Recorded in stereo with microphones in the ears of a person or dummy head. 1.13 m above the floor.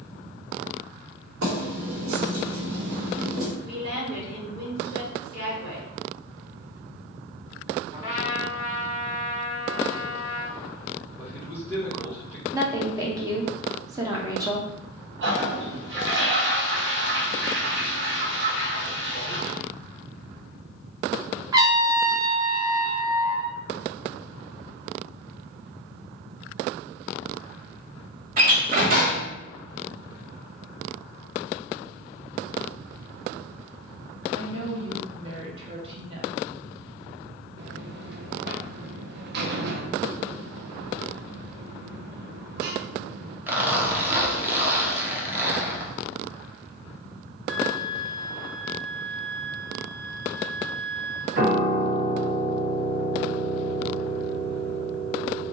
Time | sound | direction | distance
1.4 | keys jangling | 80° right | 1.2 m
3.6 | a woman speaking | 50° right (ahead or behind) | 1.2 m
7.9 | a trumpet | 15° right (ahead or behind) | 1.7 m
11.2 | a man speaking | 5° left (ahead or behind) | 1.4 m
12.5 | a woman speaking | 15° right (ahead or behind) | 0.6 m
15.2 | a toilet flushing | 60° right (ahead or behind) | 0.8 m
21.5 | a trumpet | 15° right (ahead or behind) | 0.5 m
28.4 | a door slam | 55° right (ahead or behind) | 1.1 m
34.3 | a woman speaking | 35° right (ahead or behind) | 0.7 m
37.6 | a buzzer | 55° right (ahead or behind) | 0.5 m
43.5 | a zipper | 5° right (ahead or behind) | 0.8 m
47.5 | a flute | 70° right (ahead or behind) | 1.0 m
51.4 | a piano | 40° right (ahead or behind) | 1.6 m